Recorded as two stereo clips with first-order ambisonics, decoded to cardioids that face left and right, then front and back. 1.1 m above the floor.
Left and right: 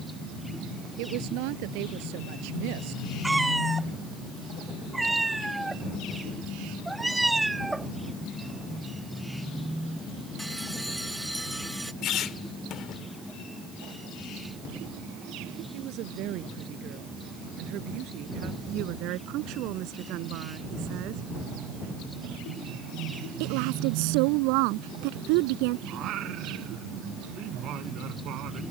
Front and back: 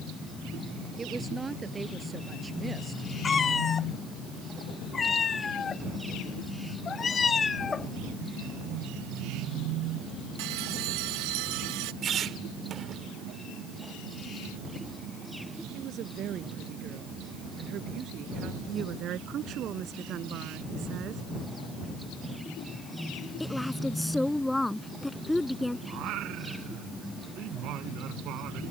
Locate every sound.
1.0 s a woman speaking: 105° right
3.2 s a cat meowing: 15° right
10.4 s a bell: straight behind
12.0 s a squeak: 125° left
15.7 s a woman speaking: 130° right
18.7 s a woman speaking: 125° right
23.4 s a woman speaking: 85° right
25.9 s singing: 135° right